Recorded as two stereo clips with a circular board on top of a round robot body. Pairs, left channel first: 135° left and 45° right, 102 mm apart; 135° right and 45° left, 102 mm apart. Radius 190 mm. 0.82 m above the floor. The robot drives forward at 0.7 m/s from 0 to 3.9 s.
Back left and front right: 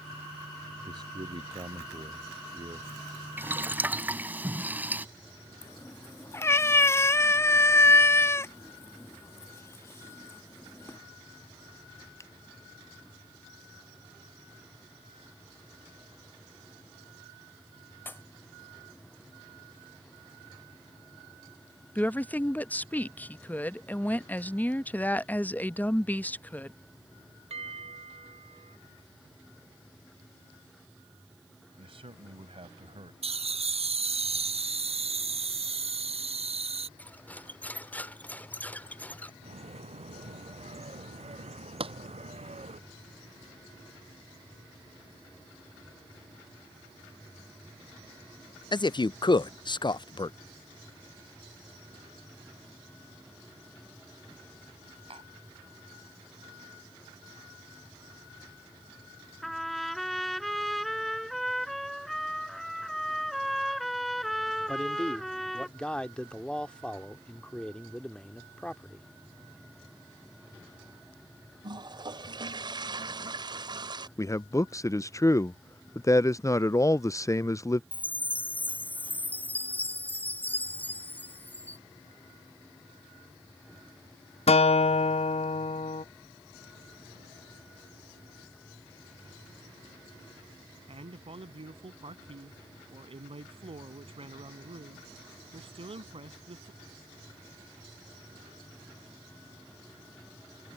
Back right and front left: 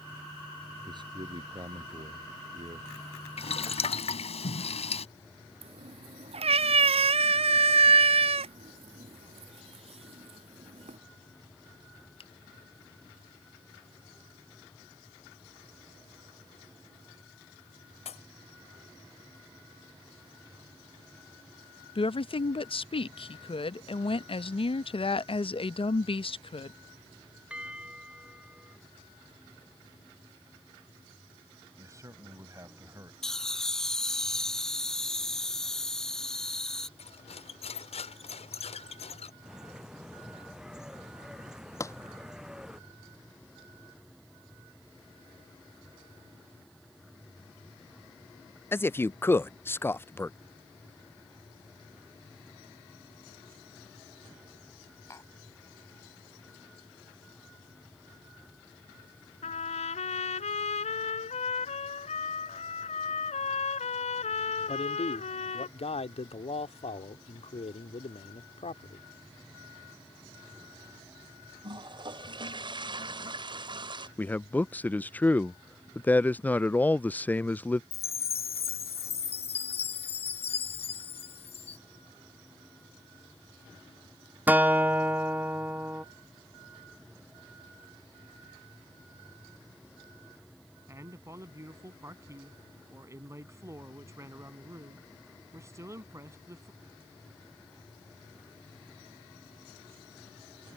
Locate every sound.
0.9 s a man speaking: straight ahead
3.4 s boiling: 115° right; by 5.1 s 120° right
5.6 s a cat meowing: 70° left
12.2 s a finger snap: 165° right
18.1 s a pop: 155° right
21.9 s a woman speaking: 155° right
27.5 s a bell: 35° right
31.8 s a man speaking: 15° right
33.2 s laughter: 50° right
37.0 s cutlery clinking: 150° right
39.4 s a bird: 40° right
41.8 s a pop: 75° right
48.7 s a man speaking: 160° left
55.1 s tapping: 75° right
59.4 s a trumpet: 135° right
64.7 s a man speaking: 145° right
71.6 s a toilet flushing: straight ahead
74.2 s a man speaking: 165° left
77.9 s a chime: 150° right
84.5 s a guitar: 120° left
90.9 s a man speaking: 15° right